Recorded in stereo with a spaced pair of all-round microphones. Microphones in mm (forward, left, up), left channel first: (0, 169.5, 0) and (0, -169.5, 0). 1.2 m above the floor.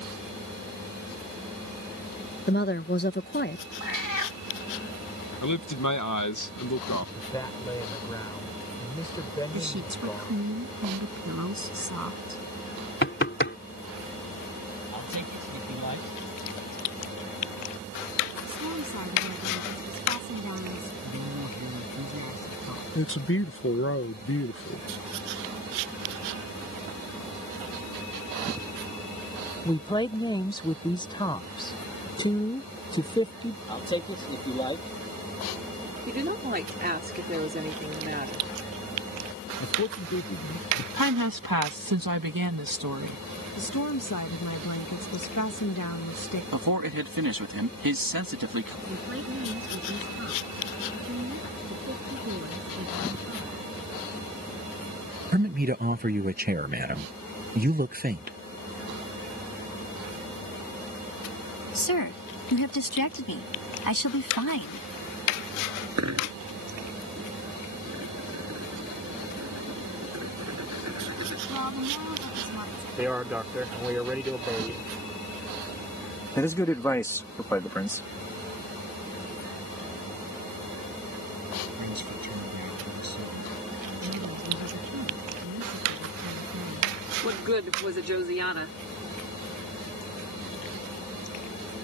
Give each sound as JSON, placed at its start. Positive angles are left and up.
{"t": 2.5, "sound": "a woman speaking", "side_deg": 30}
{"t": 3.8, "sound": "a cat meowing", "side_deg": 70}
{"t": 5.4, "sound": "a man speaking", "side_deg": 60}
{"t": 7.2, "sound": "a man speaking", "side_deg": 10}
{"t": 9.5, "sound": "a woman speaking", "side_deg": -55}
{"t": 13.0, "sound": "knocking", "side_deg": 35}
{"t": 14.9, "sound": "a man speaking", "side_deg": -70}
{"t": 18.4, "sound": "a woman speaking", "side_deg": -55}
{"t": 21.0, "sound": "a man speaking", "side_deg": -65}
{"t": 22.9, "sound": "a man speaking", "side_deg": 40}
{"t": 29.6, "sound": "a woman speaking", "side_deg": 15}
{"t": 33.7, "sound": "a man speaking", "side_deg": 15}
{"t": 36.1, "sound": "a woman speaking", "side_deg": -25}
{"t": 39.6, "sound": "a man speaking", "side_deg": 45}
{"t": 41.0, "sound": "a woman speaking", "side_deg": -75}
{"t": 43.6, "sound": "a woman speaking", "side_deg": 65}
{"t": 46.5, "sound": "a man speaking", "side_deg": -75}
{"t": 48.9, "sound": "a woman speaking", "side_deg": -40}
{"t": 55.3, "sound": "a man speaking", "side_deg": -25}
{"t": 61.8, "sound": "a woman speaking", "side_deg": 70}
{"t": 66.0, "sound": "a dropped coin", "side_deg": -50}
{"t": 71.5, "sound": "a woman speaking", "side_deg": -70}
{"t": 73.0, "sound": "a man speaking", "side_deg": -5}
{"t": 76.4, "sound": "a man speaking", "side_deg": 5}
{"t": 81.8, "sound": "a man speaking", "side_deg": -80}
{"t": 84.0, "sound": "a woman speaking", "side_deg": -75}
{"t": 87.2, "sound": "a woman speaking", "side_deg": -50}